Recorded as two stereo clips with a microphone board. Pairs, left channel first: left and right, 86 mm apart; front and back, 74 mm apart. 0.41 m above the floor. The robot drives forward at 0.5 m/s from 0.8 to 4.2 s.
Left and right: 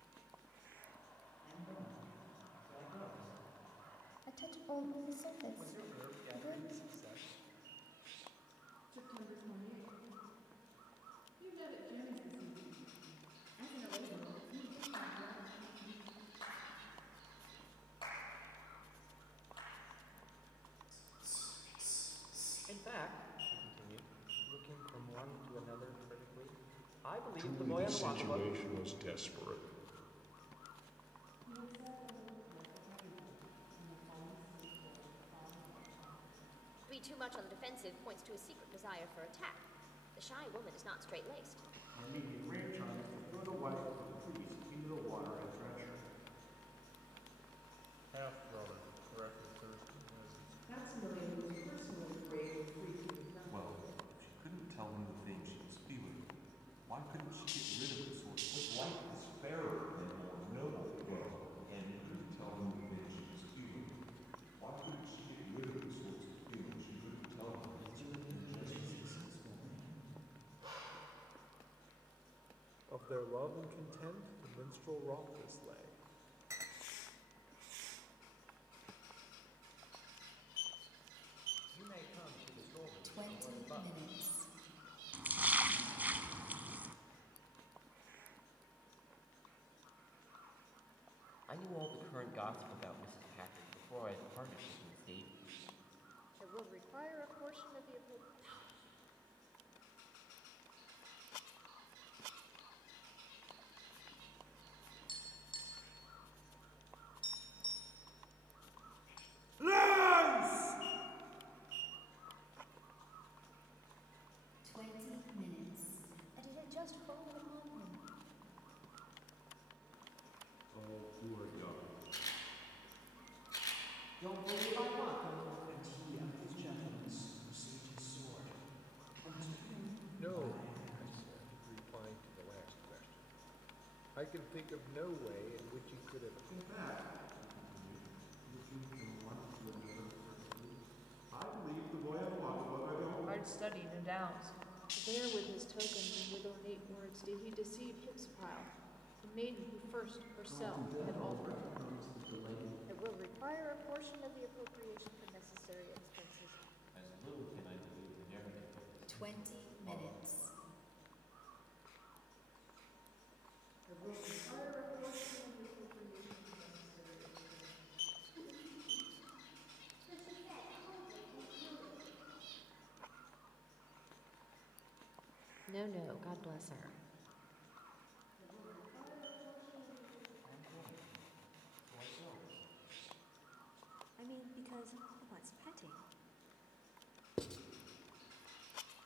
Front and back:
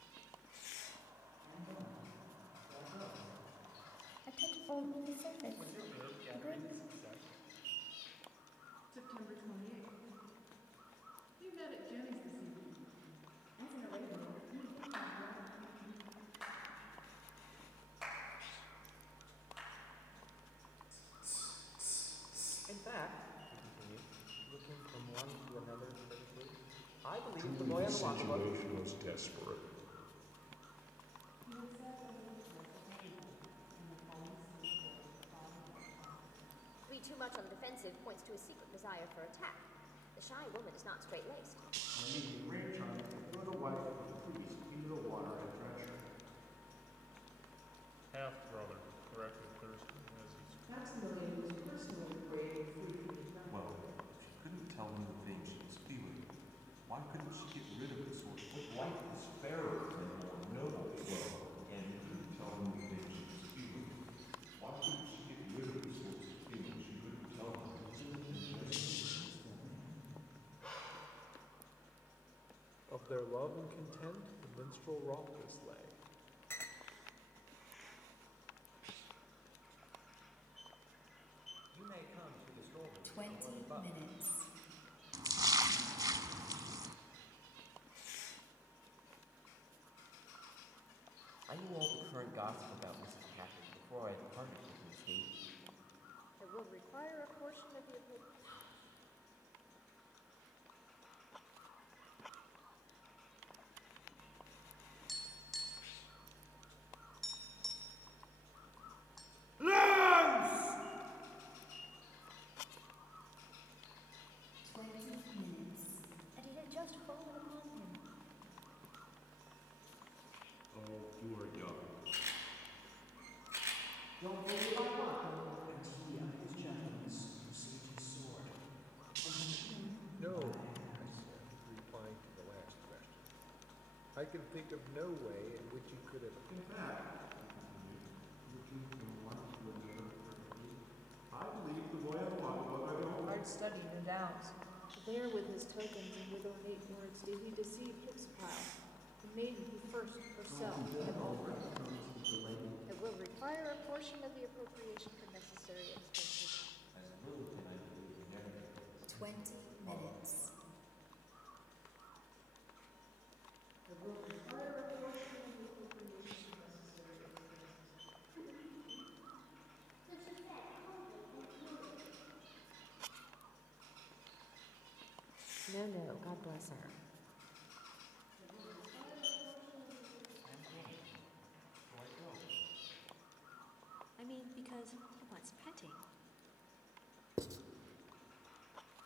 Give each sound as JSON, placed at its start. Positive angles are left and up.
{"t": 1.4, "sound": "a man speaking", "azimuth_deg": 165, "distance_m": 9.5}
{"t": 4.3, "sound": "a woman speaking", "azimuth_deg": 65, "distance_m": 1.6}
{"t": 5.6, "sound": "a man speaking", "azimuth_deg": -120, "distance_m": 2.5}
{"t": 8.9, "sound": "a woman speaking", "azimuth_deg": -85, "distance_m": 5.0}
{"t": 13.6, "sound": "a woman speaking", "azimuth_deg": -20, "distance_m": 5.5}
{"t": 14.9, "sound": "a clap", "azimuth_deg": 100, "distance_m": 9.5}
{"t": 20.9, "sound": "a hiss", "azimuth_deg": 55, "distance_m": 5.5}
{"t": 22.7, "sound": "a man speaking", "azimuth_deg": 30, "distance_m": 1.8}
{"t": 27.4, "sound": "a man speaking", "azimuth_deg": -170, "distance_m": 1.9}
{"t": 31.5, "sound": "a woman speaking", "azimuth_deg": -95, "distance_m": 3.5}
{"t": 36.9, "sound": "a woman speaking", "azimuth_deg": -5, "distance_m": 1.0}
{"t": 42.0, "sound": "a man speaking", "azimuth_deg": -145, "distance_m": 4.0}
{"t": 48.1, "sound": "a man speaking", "azimuth_deg": -105, "distance_m": 1.4}
{"t": 50.7, "sound": "a woman speaking", "azimuth_deg": 155, "distance_m": 9.0}
{"t": 53.5, "sound": "a man speaking", "azimuth_deg": -140, "distance_m": 2.5}
{"t": 58.5, "sound": "a man speaking", "azimuth_deg": -45, "distance_m": 2.5}
{"t": 61.1, "sound": "a man speaking", "azimuth_deg": 125, "distance_m": 10.0}
{"t": 67.8, "sound": "a man speaking", "azimuth_deg": -40, "distance_m": 6.5}
{"t": 70.6, "sound": "breathing", "azimuth_deg": -75, "distance_m": 10.0}
{"t": 72.9, "sound": "a man speaking", "azimuth_deg": -50, "distance_m": 1.2}
{"t": 76.5, "sound": "a clink", "azimuth_deg": -45, "distance_m": 1.1}
{"t": 81.7, "sound": "a man speaking", "azimuth_deg": 140, "distance_m": 1.9}
{"t": 83.0, "sound": "a woman speaking", "azimuth_deg": -60, "distance_m": 1.9}
{"t": 85.1, "sound": "a splash", "azimuth_deg": -155, "distance_m": 0.7}
{"t": 91.5, "sound": "a man speaking", "azimuth_deg": 160, "distance_m": 1.8}
{"t": 96.4, "sound": "a woman speaking", "azimuth_deg": -20, "distance_m": 1.0}
{"t": 98.4, "sound": "whispering", "azimuth_deg": -10, "distance_m": 6.0}
{"t": 105.1, "sound": "tapping", "azimuth_deg": 85, "distance_m": 3.5}
{"t": 109.6, "sound": "a shout", "azimuth_deg": -120, "distance_m": 1.3}
{"t": 114.6, "sound": "a woman speaking", "azimuth_deg": 0, "distance_m": 3.5}
{"t": 116.4, "sound": "a woman speaking", "azimuth_deg": -120, "distance_m": 1.6}
{"t": 120.7, "sound": "a man speaking", "azimuth_deg": 70, "distance_m": 3.0}
{"t": 122.1, "sound": "a camera shutter", "azimuth_deg": 135, "distance_m": 3.0}
{"t": 124.2, "sound": "a woman speaking", "azimuth_deg": -170, "distance_m": 3.0}
{"t": 125.7, "sound": "a woman speaking", "azimuth_deg": -45, "distance_m": 9.5}
{"t": 130.2, "sound": "a man speaking", "azimuth_deg": 145, "distance_m": 0.9}
{"t": 136.5, "sound": "a man speaking", "azimuth_deg": -135, "distance_m": 4.0}
{"t": 143.3, "sound": "a woman speaking", "azimuth_deg": -165, "distance_m": 1.5}
{"t": 145.0, "sound": "a woman speaking", "azimuth_deg": 165, "distance_m": 1.2}
{"t": 150.5, "sound": "a woman speaking", "azimuth_deg": -130, "distance_m": 4.0}
{"t": 152.9, "sound": "a woman speaking", "azimuth_deg": -105, "distance_m": 1.0}
{"t": 156.9, "sound": "a man speaking", "azimuth_deg": 25, "distance_m": 3.0}
{"t": 159.1, "sound": "a woman speaking", "azimuth_deg": 165, "distance_m": 1.7}
{"t": 163.9, "sound": "a woman speaking", "azimuth_deg": -140, "distance_m": 6.5}
{"t": 168.3, "sound": "laughter", "azimuth_deg": 135, "distance_m": 1.7}
{"t": 170.1, "sound": "a woman speaking", "azimuth_deg": -15, "distance_m": 7.0}
{"t": 175.7, "sound": "a woman speaking", "azimuth_deg": -10, "distance_m": 1.1}
{"t": 178.4, "sound": "a woman speaking", "azimuth_deg": 135, "distance_m": 4.0}
{"t": 180.4, "sound": "a man speaking", "azimuth_deg": 70, "distance_m": 3.5}
{"t": 184.2, "sound": "a woman speaking", "azimuth_deg": -80, "distance_m": 1.0}
{"t": 187.4, "sound": "writing", "azimuth_deg": 170, "distance_m": 0.6}